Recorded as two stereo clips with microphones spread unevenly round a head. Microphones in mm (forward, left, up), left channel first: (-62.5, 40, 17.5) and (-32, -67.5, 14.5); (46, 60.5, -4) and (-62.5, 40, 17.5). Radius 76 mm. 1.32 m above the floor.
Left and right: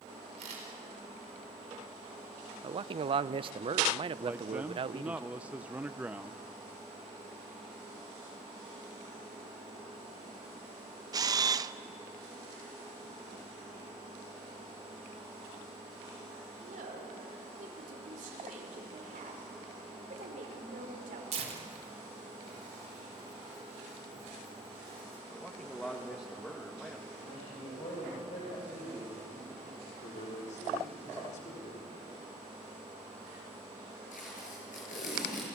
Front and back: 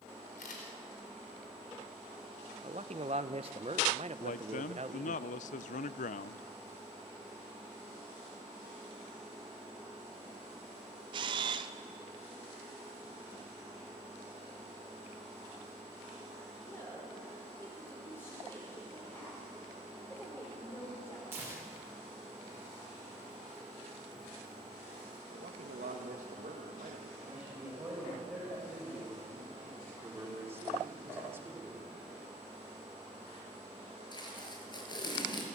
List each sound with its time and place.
0.4 s a camera shutter: 25° right, 4.5 m
2.6 s a man speaking: 115° right, 0.6 m
4.2 s a man speaking: 10° left, 0.6 m
11.1 s a camera shutter: 115° right, 0.7 m
16.6 s a woman speaking: 65° right, 5.5 m
21.3 s tearing paper: 95° right, 4 m
25.3 s a man speaking: 175° right, 2 m
27.2 s a man speaking: 115° left, 6.5 m
30.0 s a man speaking: 120° left, 4 m
34.1 s tape being pulled: 60° left, 5.5 m